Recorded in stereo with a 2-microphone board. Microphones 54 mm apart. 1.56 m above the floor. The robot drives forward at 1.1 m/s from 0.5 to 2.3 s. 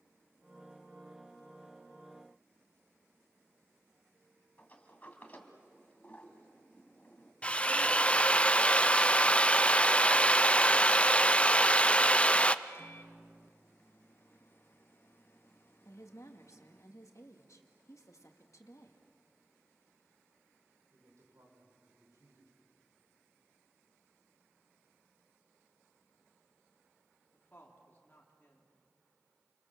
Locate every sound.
4.6 s a sliding door: 30° left (ahead or behind), 2.5 m
7.4 s a drill: 20° left (ahead or behind), 0.5 m
12.7 s a microwave: 45° left (ahead or behind), 0.6 m
15.8 s a woman speaking: 75° left (ahead or behind), 2.0 m
20.9 s a man speaking: 65° right (ahead or behind), 6 m
27.3 s a woman speaking: 35° left (ahead or behind), 3 m